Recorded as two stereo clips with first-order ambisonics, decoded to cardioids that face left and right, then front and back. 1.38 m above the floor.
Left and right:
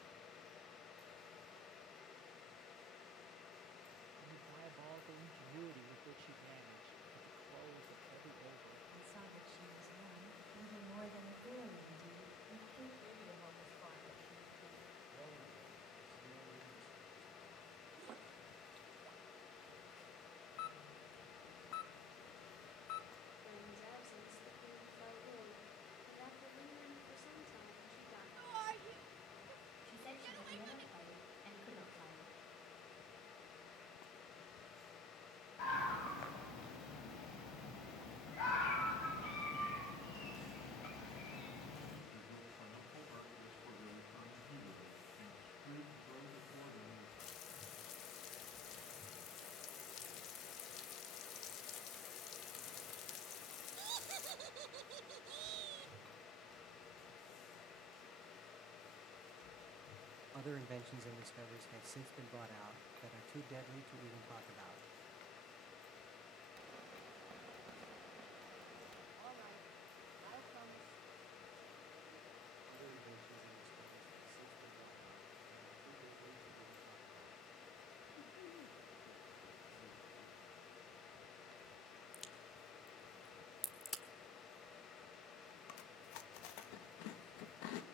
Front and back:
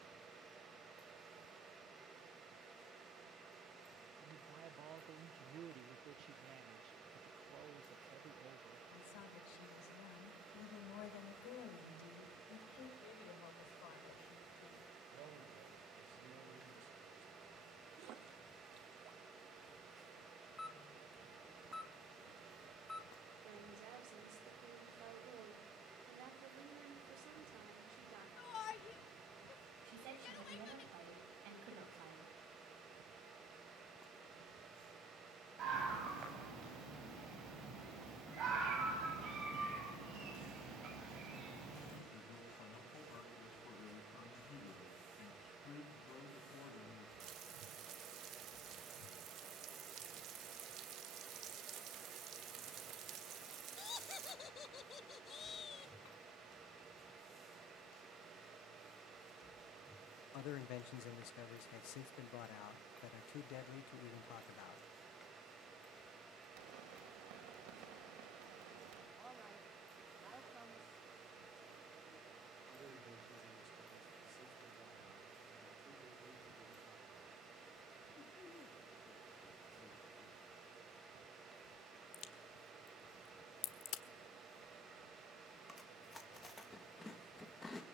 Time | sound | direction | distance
4.2 | a man speaking | 125° right | 0.7 m
8.9 | a woman speaking | 5° left | 6.5 m
13.0 | a woman speaking | 20° left | 7 m
15.1 | a man speaking | 175° left | 5.5 m
18.0 | a splash | 145° right | 2 m
20.6 | a camera shutter | 80° left | 2.0 m
23.4 | a woman speaking | 145° left | 5 m
28.4 | a shout | 50° right | 1.9 m
29.9 | a woman speaking | 160° left | 8.5 m
35.6 | a scream | 120° left | 9.5 m
42.1 | a man speaking | 45° left | 8.5 m
47.2 | frying | 135° left | 1.7 m
53.8 | laughter | 65° right | 0.8 m
60.3 | a man speaking | 20° right | 1.2 m
66.6 | a pop | 165° right | 4.5 m
69.2 | a woman speaking | 100° right | 2.5 m
72.7 | a man speaking | 115° right | 2.5 m
78.2 | a man speaking | 65° left | 2.5 m
82.1 | a crack | 5° left | 1.3 m
85.7 | chewing | 80° left | 2 m